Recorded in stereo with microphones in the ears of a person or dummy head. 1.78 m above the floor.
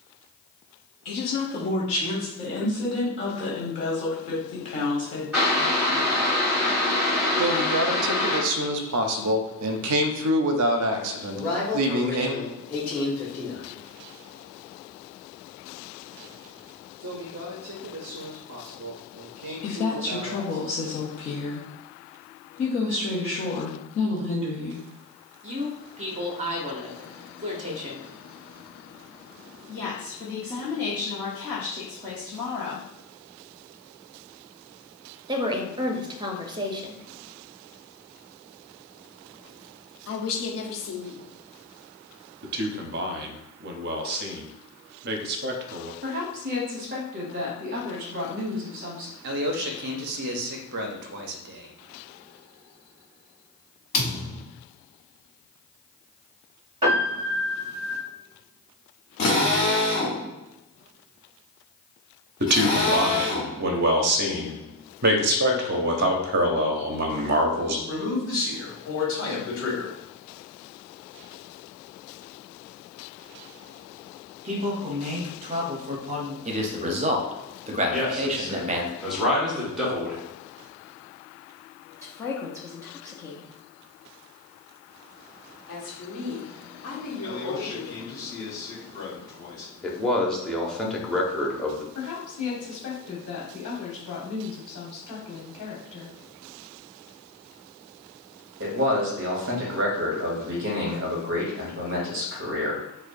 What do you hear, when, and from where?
1.1 s a woman speaking: 45° left (ahead or behind), 1.0 m; by 2.3 s 50° left (ahead or behind), 1.6 m
2.4 s a woman speaking: 35° left (ahead or behind), 1.4 m
5.3 s boiling: 5° right (ahead or behind), 0.9 m
7.4 s a man speaking: 80° right, 0.5 m
11.3 s a man speaking: 15° left (ahead or behind), 1.0 m
17.0 s a man speaking: 50° right (ahead or behind), 0.5 m
19.6 s a woman speaking: 40° left (ahead or behind), 0.6 m
25.4 s a man speaking: 35° right (ahead or behind), 0.7 m
29.7 s a woman speaking: 15° left (ahead or behind), 1.0 m
35.3 s a woman speaking: 20° right (ahead or behind), 0.5 m
40.1 s a woman speaking: 80° left, 0.9 m
42.4 s a man speaking: 55° right (ahead or behind), 0.5 m
46.0 s a woman speaking: 50° right (ahead or behind), 0.7 m
49.2 s a man speaking: 55° right (ahead or behind), 0.5 m
53.9 s a thud: 50° left (ahead or behind), 1.9 m
56.8 s a piano: 25° right (ahead or behind), 1.4 m
59.2 s a drill: 40° left (ahead or behind), 1.1 m
62.4 s a man speaking: 50° right (ahead or behind), 0.6 m
67.8 s a man speaking: 65° left (ahead or behind), 1.5 m
74.5 s a man speaking: 35° right (ahead or behind), 0.7 m
76.5 s a man speaking: 35° right (ahead or behind), 0.6 m
77.9 s a man speaking: centre (ahead or behind), 1.4 m
82.0 s a woman speaking: 15° left (ahead or behind), 0.7 m
85.7 s a woman speaking: 55° left (ahead or behind), 1.4 m
87.2 s a man speaking: 45° left (ahead or behind), 1.3 m
89.8 s a man speaking: 5° left (ahead or behind), 0.7 m
92.0 s a woman speaking: 75° left (ahead or behind), 1.2 m
98.6 s a man speaking: 45° right (ahead or behind), 0.7 m